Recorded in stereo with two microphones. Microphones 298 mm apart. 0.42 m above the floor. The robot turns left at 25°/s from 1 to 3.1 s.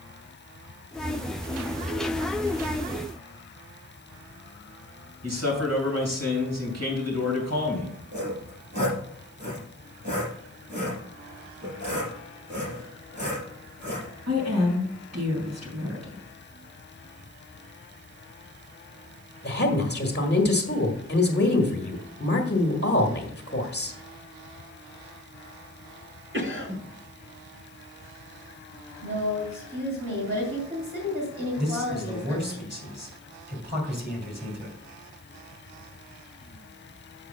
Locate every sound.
5.2 s a man speaking: 60° right (ahead or behind), 3 m
8.1 s sawing: 80° right, 4.5 m
14.3 s a woman speaking: 60° right (ahead or behind), 3.5 m
19.4 s a woman speaking: 35° left (ahead or behind), 1.2 m
26.3 s a cough: 40° right (ahead or behind), 1.5 m
29.0 s a woman speaking: 45° right (ahead or behind), 2.5 m
31.6 s a man speaking: 35° right (ahead or behind), 2.5 m